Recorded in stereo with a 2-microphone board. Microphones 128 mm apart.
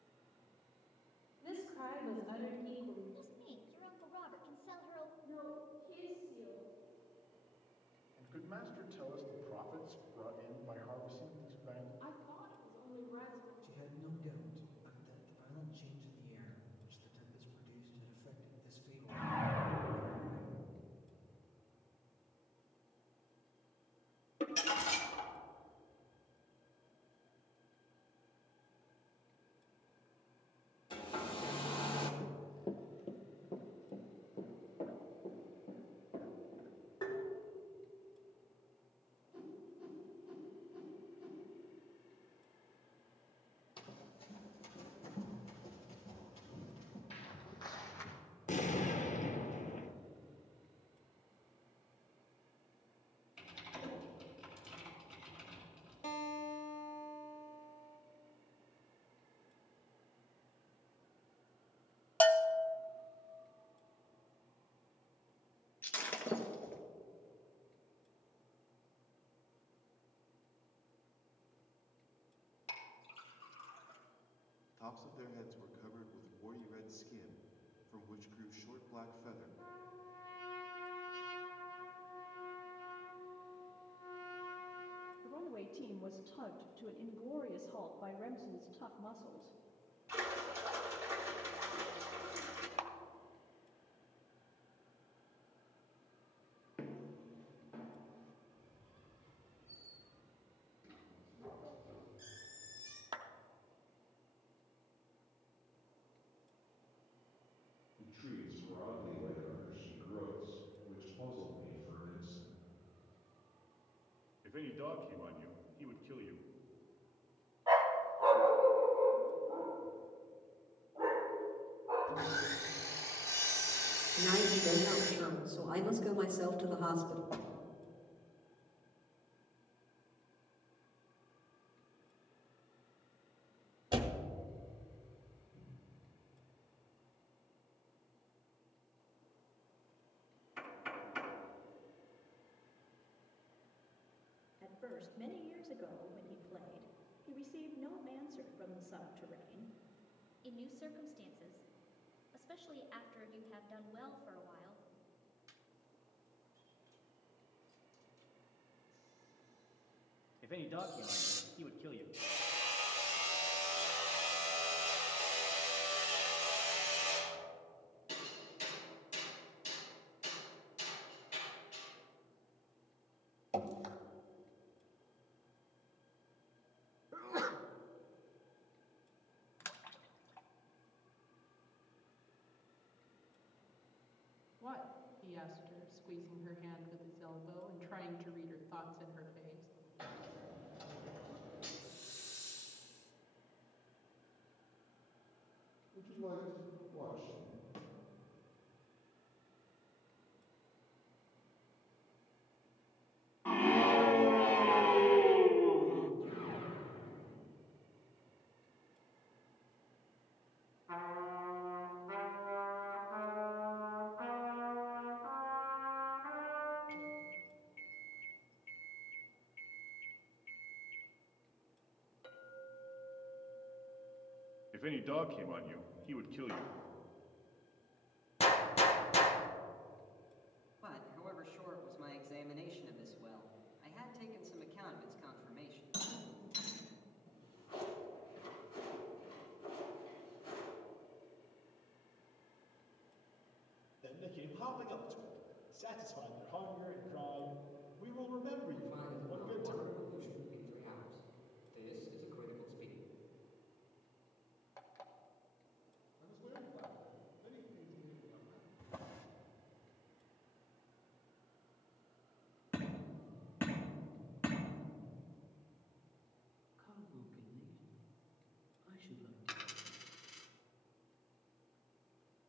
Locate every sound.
1.4 s a woman speaking: 45° left (ahead or behind), 3 m
3.1 s a woman speaking: 45° left (ahead or behind), 1.2 m
5.2 s a woman speaking: 30° left (ahead or behind), 3 m
8.2 s a man speaking: 10° right (ahead or behind), 2.5 m
12.0 s a woman speaking: 60° left (ahead or behind), 2.5 m
13.6 s a man speaking: 75° left (ahead or behind), 2.5 m
19.1 s a whoosh: 20° left (ahead or behind), 3 m
24.4 s crumpling: 70° left (ahead or behind), 1.3 m
30.9 s a hair dryer: 40° left (ahead or behind), 1.1 m
32.2 s running footsteps: 10° left (ahead or behind), 0.6 m; by 36.7 s 75° left (ahead or behind), 4 m
37.0 s tapping: 40° left (ahead or behind), 2 m
39.3 s a whoosh: 10° right (ahead or behind), 3.5 m
43.8 s running footsteps: 45° left (ahead or behind), 1.6 m; by 47.0 s 55° left (ahead or behind), 4 m
47.1 s footsteps: 55° left (ahead or behind), 1.6 m; by 48.2 s 15° left (ahead or behind), 2 m
48.5 s an explosion: 80° left, 0.6 m
53.4 s typing on a keyboard: 5° right (ahead or behind), 3 m
56.0 s a guitar: 80° left, 0.7 m
62.2 s a bell: 15° left (ahead or behind), 0.5 m
65.8 s breaking glass: 15° left (ahead or behind), 1.1 m
72.7 s a clink: 55° left (ahead or behind), 2.5 m
74.8 s a man speaking: 25° left (ahead or behind), 1.2 m
79.6 s a trumpet: 30° left (ahead or behind), 1.7 m
85.2 s a woman speaking: 30° left (ahead or behind), 0.8 m
90.1 s a splash: 20° right (ahead or behind), 1.4 m
92.8 s a camera shutter: 65° right (ahead or behind), 0.7 m
96.8 s footsteps: 10° left (ahead or behind), 0.7 m
98.5 s a squeak: 75° left (ahead or behind), 4.5 m
100.8 s a squeak: 20° right (ahead or behind), 5 m
103.1 s a clap: 40° right (ahead or behind), 0.7 m
108.0 s a man speaking: 40° left (ahead or behind), 4 m
114.4 s a man speaking: 20° right (ahead or behind), 1.3 m
117.7 s a dog barking: 30° right (ahead or behind), 1.0 m
122.1 s sawing: 25° left (ahead or behind), 3 m
124.1 s a woman speaking: 10° right (ahead or behind), 2.5 m
127.3 s a door slam: 20° left (ahead or behind), 1.2 m
133.9 s a door slam: 40° right (ahead or behind), 0.8 m
135.5 s a cupboard door: 70° left (ahead or behind), 3 m
140.6 s knocking: 5° right (ahead or behind), 2 m
144.6 s a woman speaking: centre (ahead or behind), 2.5 m
150.4 s a woman speaking: centre (ahead or behind), 0.9 m
155.5 s laughter: 25° right (ahead or behind), 0.8 m
160.4 s a man speaking: 20° left (ahead or behind), 0.8 m
162.1 s hammering: 60° left (ahead or behind), 4.5 m
168.1 s hammering: 75° left (ahead or behind), 3 m
173.5 s dripping: 65° right (ahead or behind), 0.8 m
177.1 s a sneeze: 25° right (ahead or behind), 0.6 m
179.6 s a splash: 20° left (ahead or behind), 0.5 m
184.6 s a woman speaking: centre (ahead or behind), 2.5 m
190.0 s a hiss: 15° right (ahead or behind), 4 m
191.8 s a hiss: 25° left (ahead or behind), 1.3 m
195.9 s a man speaking: 75° left (ahead or behind), 3.5 m
197.8 s a snare drum: 65° left (ahead or behind), 1.2 m
203.4 s a scream: 15° left (ahead or behind), 1.1 m
206.2 s a whoosh: 45° left (ahead or behind), 1.1 m
210.9 s a trumpet: 20° right (ahead or behind), 4 m
216.9 s a microwave: 20° right (ahead or behind), 1.2 m
222.2 s a clink: 40° left (ahead or behind), 1.6 m
224.7 s a man speaking: 10° right (ahead or behind), 0.7 m
226.5 s a gunshot: 30° left (ahead or behind), 2 m
228.4 s a gunshot: 55° left (ahead or behind), 0.7 m
230.8 s a man speaking: centre (ahead or behind), 2.5 m
235.9 s a rattle: 70° left (ahead or behind), 3 m
237.3 s a drawer: 45° left (ahead or behind), 4 m
244.0 s a man speaking: 70° left (ahead or behind), 2.5 m
248.7 s a man speaking: 70° left (ahead or behind), 5 m
254.8 s an alarm clock: 25° left (ahead or behind), 1.0 m
256.2 s a man speaking: 75° left (ahead or behind), 2.5 m
258.8 s a drawer: 20° left (ahead or behind), 1.3 m
262.7 s hammering: 15° left (ahead or behind), 3 m
266.8 s a man speaking: 10° right (ahead or behind), 2 m
269.5 s a dropped coin: centre (ahead or behind), 1.8 m